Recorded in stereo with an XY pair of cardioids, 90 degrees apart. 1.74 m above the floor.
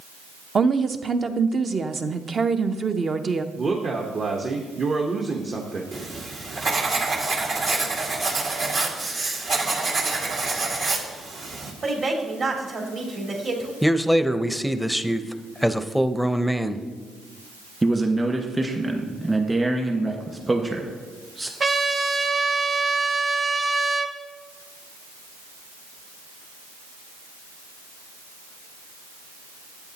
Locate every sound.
0.6 s a woman speaking: 40° right, 0.8 m
3.5 s a woman speaking: 45° right, 1.1 m
5.9 s writing: 55° right, 2 m
11.8 s a woman speaking: 50° right, 3 m
13.8 s a man speaking: 5° left, 0.7 m
17.8 s a man speaking: 20° right, 1.5 m
21.6 s a trumpet: 35° right, 1.0 m